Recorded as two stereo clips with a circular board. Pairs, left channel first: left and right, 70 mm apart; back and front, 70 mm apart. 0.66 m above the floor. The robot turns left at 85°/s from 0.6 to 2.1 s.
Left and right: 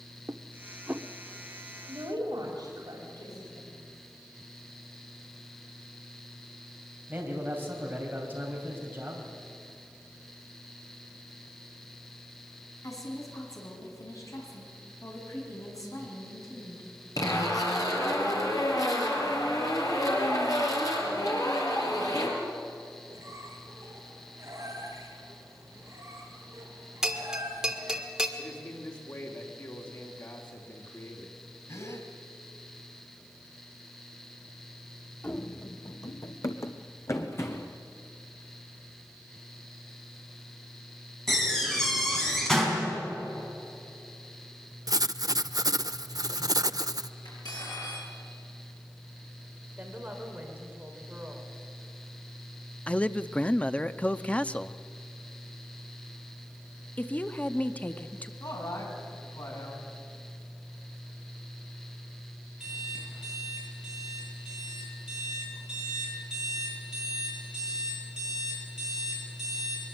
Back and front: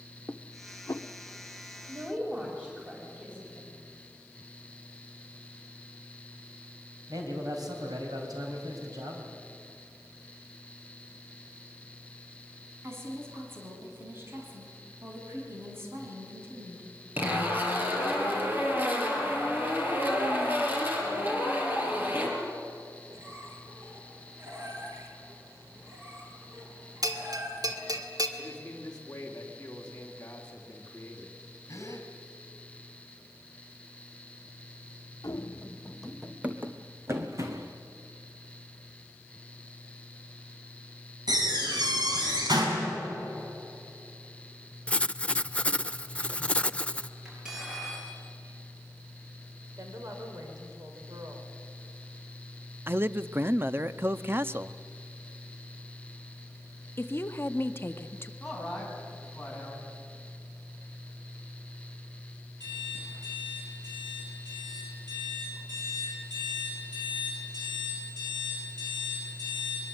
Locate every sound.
0.3 s dishes clattering: 130° right, 0.9 m; by 1.1 s 170° right, 0.9 m
1.9 s a woman speaking: 50° right, 4 m; by 3.7 s 70° right, 4 m
7.1 s a man speaking: 25° right, 3.5 m
12.8 s a woman speaking: 50° left, 6 m
17.2 s a zipper: 60° left, 5 m
23.1 s a squeak: 45° right, 4.5 m
27.0 s a bell: 10° right, 2 m
28.4 s a man speaking: 110° left, 2.5 m
31.7 s a gasp: 130° left, 3 m
35.2 s running footsteps: 145° left, 1.4 m; by 37.8 s 40° left, 3 m
41.3 s a door slam: 5° left, 4.5 m
44.9 s writing: 110° right, 0.5 m
47.2 s cutlery clinking: 75° left, 8 m
49.8 s a woman speaking: 25° right, 3 m
52.9 s a man speaking: 30° left, 0.6 m
57.0 s a woman speaking: 145° left, 0.9 m
58.4 s a man speaking: 85° left, 6.5 m
62.6 s an alarm clock: 10° right, 9.5 m